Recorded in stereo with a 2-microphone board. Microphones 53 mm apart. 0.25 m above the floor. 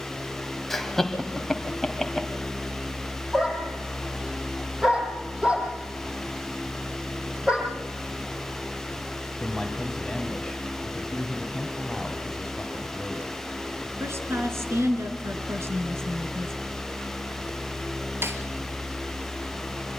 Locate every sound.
0.7 s laughter: 5° left (ahead or behind), 1.9 m
3.3 s a dog barking: 20° right (ahead or behind), 4.5 m
9.4 s a man speaking: 10° left (ahead or behind), 2.0 m
14.0 s a woman speaking: 55° right (ahead or behind), 3.5 m
18.2 s a snare drum: 50° right (ahead or behind), 1.5 m